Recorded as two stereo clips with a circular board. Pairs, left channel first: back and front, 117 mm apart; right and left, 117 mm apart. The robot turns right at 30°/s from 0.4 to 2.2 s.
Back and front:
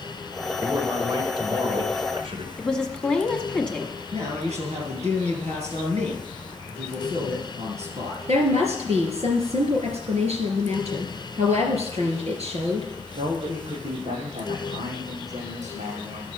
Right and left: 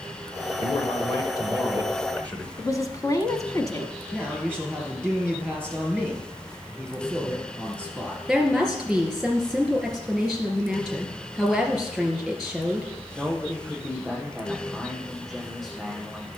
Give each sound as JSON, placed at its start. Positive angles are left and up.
{"t": 0.6, "sound": "a man speaking", "azimuth_deg": -65, "distance_m": 1.8}
{"t": 2.6, "sound": "a woman speaking", "azimuth_deg": -110, "distance_m": 1.1}
{"t": 4.1, "sound": "a man speaking", "azimuth_deg": -10, "distance_m": 3.0}
{"t": 8.3, "sound": "a woman speaking", "azimuth_deg": 0, "distance_m": 3.0}
{"t": 13.2, "sound": "a man speaking", "azimuth_deg": -5, "distance_m": 6.0}